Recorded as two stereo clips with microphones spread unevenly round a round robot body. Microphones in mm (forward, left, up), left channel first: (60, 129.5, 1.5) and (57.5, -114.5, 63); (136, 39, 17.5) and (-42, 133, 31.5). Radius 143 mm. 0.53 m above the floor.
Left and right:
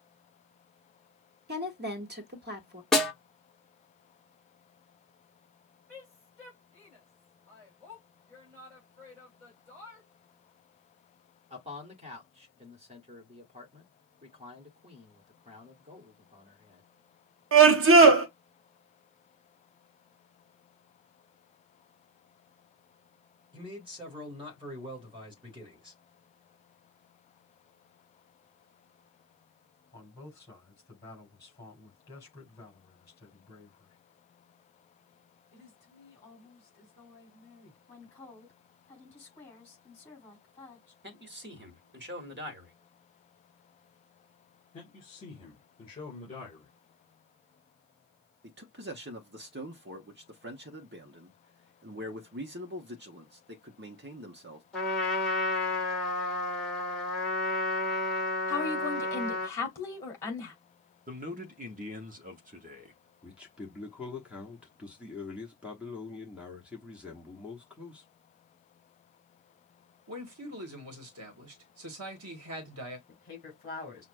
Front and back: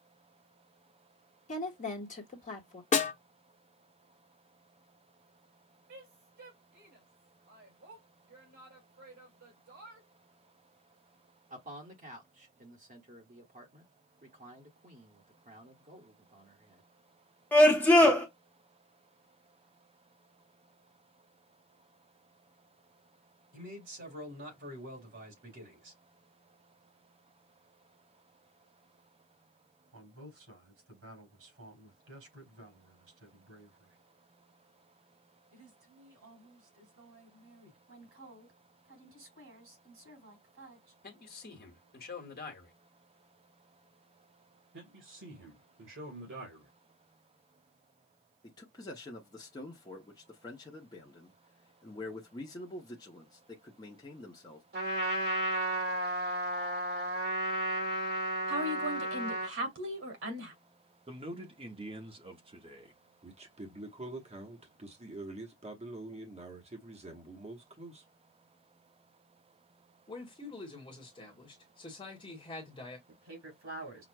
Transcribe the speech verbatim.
Kenneth then took the platform. Mister Penis, I hope you're not afraid of the dark. Upon the couch in the center of the apartment reclined a queen with a crown of gold upon her head. Bertha! He made several not very well-devised beginnings. On both sides, the battle was fought with desperate valor instead of bravery. It is to me almost as though I married. When cold, cut into squares and serve up fudge. Can't you see him and show him the diary? Can't you see him and show him the diary? They took possession of the stone fort which the French had abandoned, and where with reasonable vigilance they could maintain themselves. How are you going to end it, happily or unhappily? The noted Indians of today. Which biblical account does the earliest Babylonian narrative resemble most closely? When feudalism was established, society had to die of paper flowers.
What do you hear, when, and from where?
1.5 s a woman speaking: 45° right, 1.5 m
2.9 s a snare drum: 10° left, 1.1 m
5.9 s a woman speaking: 175° left, 2.5 m
11.5 s a man speaking: 160° right, 1.4 m
17.5 s a scream: 105° right, 0.8 m
23.5 s a man speaking: 170° right, 2 m
29.9 s a man speaking: 165° left, 3.5 m
35.5 s a woman speaking: 165° left, 3.5 m
37.9 s a woman speaking: 170° left, 4 m
41.0 s a man speaking: 45° right, 1.5 m
44.7 s a man speaking: 150° left, 3 m
48.4 s a man speaking: 70° right, 0.8 m
54.7 s a trumpet: 165° left, 1.8 m
58.5 s a woman speaking: 165° left, 2.5 m
61.1 s a man speaking: 150° right, 0.8 m
63.2 s a man speaking: 160° left, 1.1 m
70.1 s a man speaking: 85° right, 1.2 m
73.1 s a woman speaking: 160° left, 3 m